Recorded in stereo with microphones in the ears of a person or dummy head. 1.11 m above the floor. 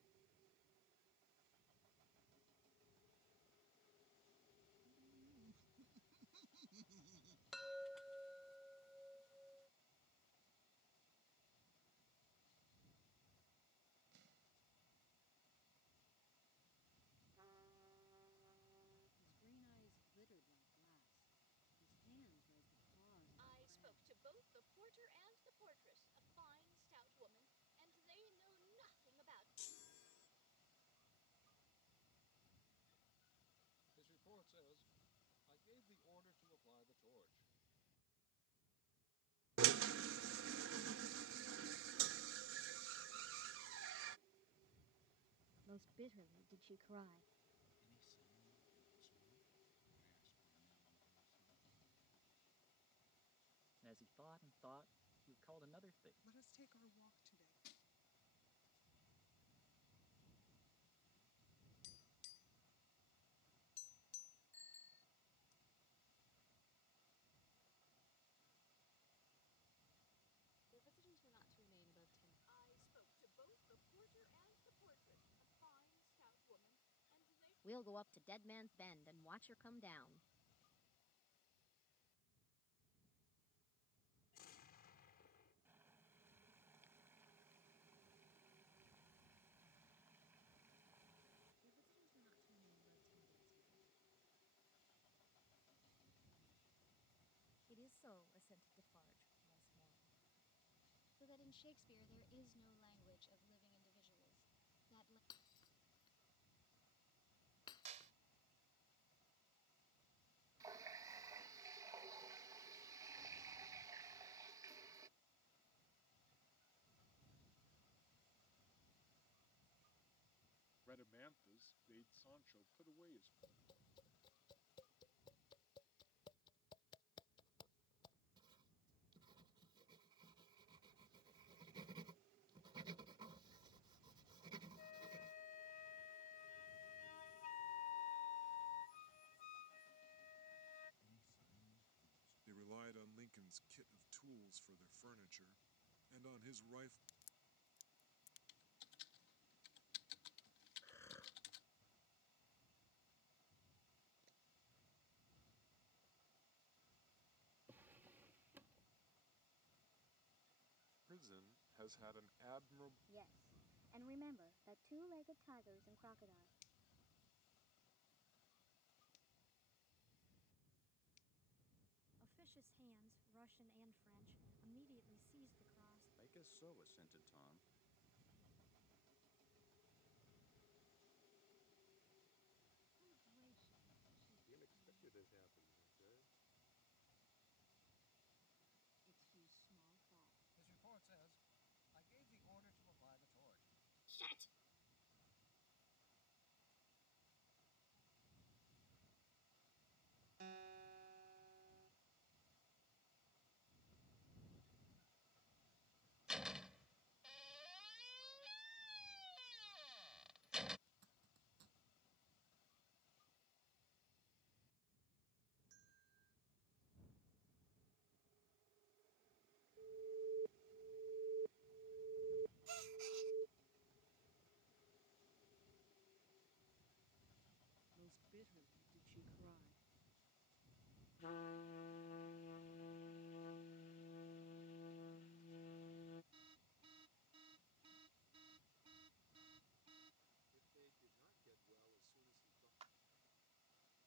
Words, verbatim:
Glittered like glass. His hands like the claws of I spoke to both the porter and the portress, a fine, stout woman, and they know nothing about it. His report says, I gave the order to apply the torch. Most bitterly did she cry. And as he thought and thought, he recalled another thing. Let us take our walk today. The visitors were not to remain above ten. I spoke to both the porter and the portress, a fine, stout woman, and they... We'll go up to Dead Man's Bend and watch her come down. It is so, assented Defarge once more. So that in Shakespeare there is no language of living individuals. That la Rhadamanthus bade Sancho put away his... They relied on Lincoln's kit of tools for their furniture, and on his rifle. Prison has had an admirable... Yes, and remember that two-legged tigers and crocodiles. Officious hands, Russian and French, immediately seized the cross. I guess so, assented Tom. The unexpected has happened, sir. Excuse small fault. His report says, I gave the order to apply the torch. Shit! Most bitterly did she cry. If they did not get well as soon as he thought.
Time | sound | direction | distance
4.8 | laughter | 70° right (ahead or behind) | ?
7.5 | a chime | centre (ahead or behind) | ?
14.1 | an explosion | 65° right (ahead or behind) | ?
17.3 | a trumpet | 20° right (ahead or behind) | ?
19.2 | a woman speaking | 45° left (ahead or behind) | ?
23.4 | a woman speaking | 40° right (ahead or behind) | ?
29.6 | a chime | 75° left (ahead or behind) | ?
34.0 | a man speaking | 30° left (ahead or behind) | ?
39.6 | a drill | 65° right (ahead or behind) | ?
45.7 | a woman speaking | 35° right (ahead or behind) | ?
47.8 | a man speaking | 50° left (ahead or behind) | ?
53.8 | a man speaking | 5° right (ahead or behind) | ?
56.2 | a woman speaking | 65° left (ahead or behind) | ?
57.6 | crushing | 55° left (ahead or behind) | ?
61.8 | tapping | 80° left | ?
64.5 | a bicycle bell | 15° left (ahead or behind) | ?
70.7 | a woman speaking | 20° left (ahead or behind) | ?
72.5 | a woman speaking | 80° left | ?
77.6 | a woman speaking | 10° left (ahead or behind) | ?
84.3 | an explosion | 50° left (ahead or behind) | ?
85.7 | boiling | 10° right (ahead or behind) | ?
91.6 | a woman speaking | 65° right (ahead or behind) | ?
97.7 | a woman speaking | 15° left (ahead or behind) | ?
101.2 | a woman speaking | 25° left (ahead or behind) | ?
105.3 | breaking glass | 25° left (ahead or behind) | ?
107.8 | a clap | 40° right (ahead or behind) | ?
110.6 | a running tap | 20° right (ahead or behind) | ?
120.9 | a man speaking | 10° left (ahead or behind) | ?
123.4 | tapping | 25° left (ahead or behind) | ?
128.4 | writing | 25° right (ahead or behind) | ?
134.8 | a flute | 45° left (ahead or behind) | ?
141.0 | a man speaking | 55° left (ahead or behind) | ?
142.5 | a man speaking | 75° right (ahead or behind) | ?
147.1 | a crack | 65° left (ahead or behind) | ?
148.5 | typing on a keyboard | 60° left (ahead or behind) | ?
150.8 | breathing | 15° left (ahead or behind) | ?
154.2 | a pop | 55° right (ahead or behind) | ?
157.7 | a drawer | 10° right (ahead or behind) | ?
161.1 | a man speaking | 20° right (ahead or behind) | ?
163.1 | a woman speaking | 15° right (ahead or behind) | ?
166.6 | a finger snap | 45° left (ahead or behind) | ?
172.2 | a woman speaking | 5° right (ahead or behind) | ?
176.2 | a man speaking | 15° left (ahead or behind) | ?
183.0 | a woman speaking | 20° right (ahead or behind) | ?
184.5 | a man speaking | 50° left (ahead or behind) | ?
189.1 | a woman speaking | 15° right (ahead or behind) | ?
190.6 | a man speaking | 55° left (ahead or behind) | ?
194.1 | a shout | 10° left (ahead or behind) | ?
200.4 | a guitar | 50° right (ahead or behind) | ?
206.3 | a door slam | 5° right (ahead or behind) | ?
210.9 | a zipper | 60° right (ahead or behind) | ?
215.7 | a bell | 60° right (ahead or behind) | ?
219.8 | an alarm | 50° right (ahead or behind) | ?
222.7 | a gasp | 65° right (ahead or behind) | ?
227.9 | a woman speaking | 35° right (ahead or behind) | ?
231.2 | a trumpet | 35° left (ahead or behind) | ?
236.3 | an alarm | 30° right (ahead or behind) | ?
240.5 | a man speaking | 80° right | ?
242.8 | a clap | 35° right (ahead or behind) | ?